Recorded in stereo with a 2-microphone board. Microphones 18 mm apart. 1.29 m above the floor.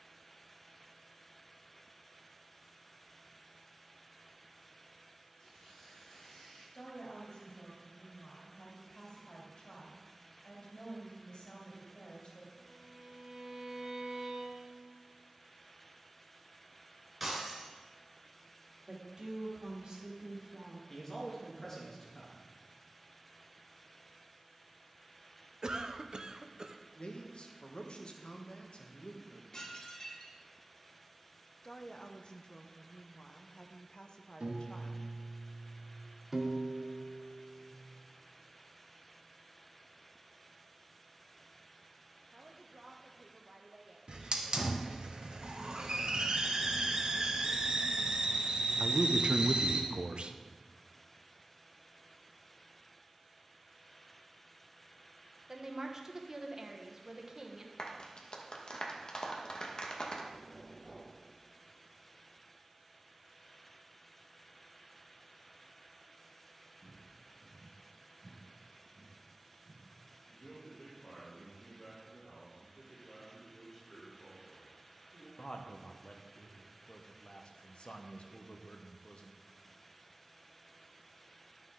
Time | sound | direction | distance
5.4 | tearing paper | 25° left (ahead or behind) | 4.5 m
6.7 | a woman speaking | 50° left (ahead or behind) | 3 m
12.6 | a violin | 55° right (ahead or behind) | 2.5 m
17.2 | breaking glass | 10° right (ahead or behind) | 2.5 m
18.9 | a woman speaking | 50° right (ahead or behind) | 2.0 m
20.9 | a man speaking | 20° left (ahead or behind) | 2.5 m
25.6 | a cough | 40° right (ahead or behind) | 0.7 m
27.0 | a man speaking | 60° left (ahead or behind) | 1.1 m
29.5 | dishes clattering | 40° left (ahead or behind) | 1.8 m
31.6 | a woman speaking | 45° left (ahead or behind) | 0.8 m
34.4 | a piano | 85° right | 2 m
36.3 | a piano | 20° right (ahead or behind) | 0.8 m
42.3 | a woman speaking | 50° right (ahead or behind) | 0.7 m
44.1 | a hiss | 55° right (ahead or behind) | 1.1 m
48.8 | a man speaking | 65° right (ahead or behind) | 0.7 m
55.5 | a woman speaking | 25° right (ahead or behind) | 1.0 m
57.8 | a clap | 45° left (ahead or behind) | 1.2 m
60.3 | knocking | 35° right (ahead or behind) | 3.5 m
66.8 | footsteps | 10° right (ahead or behind) | 2 m
70.3 | a man speaking | 25° left (ahead or behind) | 3.5 m
75.4 | a man speaking | 65° left (ahead or behind) | 0.8 m